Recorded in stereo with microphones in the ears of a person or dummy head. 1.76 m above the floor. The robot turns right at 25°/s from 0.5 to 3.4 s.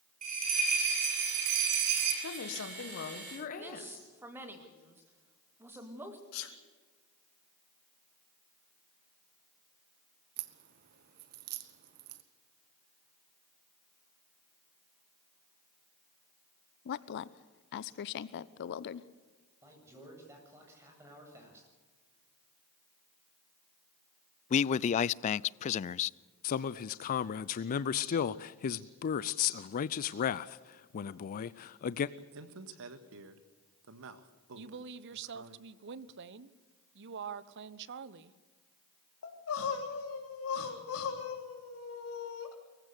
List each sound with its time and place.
0.2 s a bell: 140° right, 4 m; by 2.1 s 100° right, 4 m
2.2 s a woman speaking: 75° left (ahead or behind), 1.7 m; by 3.9 s 45° left (ahead or behind), 1.7 m
3.6 s a woman speaking: 10° right (ahead or behind), 2.5 m
6.3 s a sneeze: 80° left, 2.5 m
10.4 s a crack: 50° right (ahead or behind), 1.2 m
16.9 s a woman speaking: 60° left (ahead or behind), 0.8 m
19.6 s a man speaking: 15° right (ahead or behind), 8 m
24.5 s a man speaking: 40° left (ahead or behind), 0.6 m
26.4 s a man speaking: 45° left (ahead or behind), 0.5 m
32.2 s a man speaking: 60° right (ahead or behind), 1.5 m
34.5 s a woman speaking: 65° right (ahead or behind), 1.0 m
39.2 s crying: 80° left, 3.5 m